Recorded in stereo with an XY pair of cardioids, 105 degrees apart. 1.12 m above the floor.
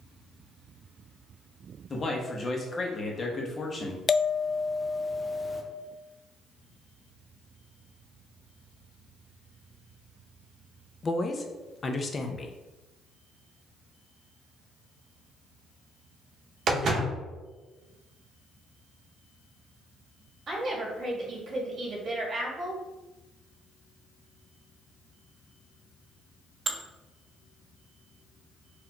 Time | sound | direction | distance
1.9 | a man speaking | 30° left | 1.2 m
4.1 | a bell | 30° left | 0.6 m
11.0 | a woman speaking | 30° left | 0.7 m
16.7 | a door slam | 55° right | 1.0 m
20.5 | a woman speaking | 50° right | 1.7 m
26.7 | dishes clattering | 30° right | 0.6 m